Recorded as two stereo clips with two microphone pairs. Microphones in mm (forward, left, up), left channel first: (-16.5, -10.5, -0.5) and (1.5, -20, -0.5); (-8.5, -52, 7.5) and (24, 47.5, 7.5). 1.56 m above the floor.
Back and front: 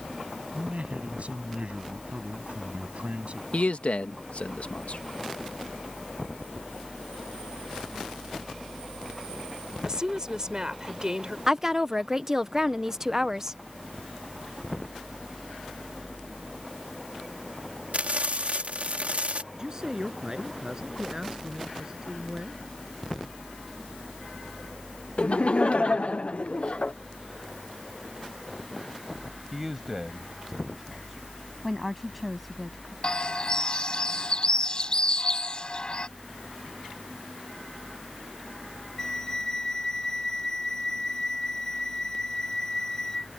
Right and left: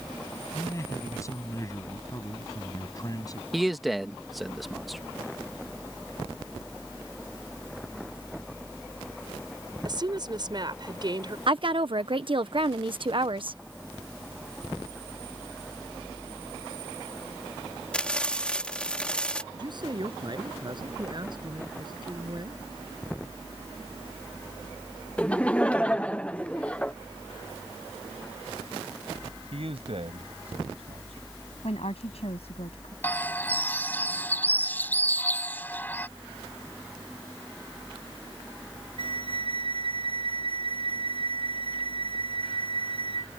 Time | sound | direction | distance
0.5 | a man speaking | 45° right | ?
3.5 | a man speaking | 160° left | ?
9.8 | a woman speaking | 30° left | ?
11.5 | a woman speaking | 35° left | ?
17.9 | frying | 25° right | ?
19.5 | a man speaking | 30° left | ?
25.2 | laughter | 175° left | ?
29.5 | a man speaking | 50° left | ?
31.6 | a woman speaking | 120° right | ?
33.0 | a bird | 175° right | ?
39.0 | a flute | 90° left | ?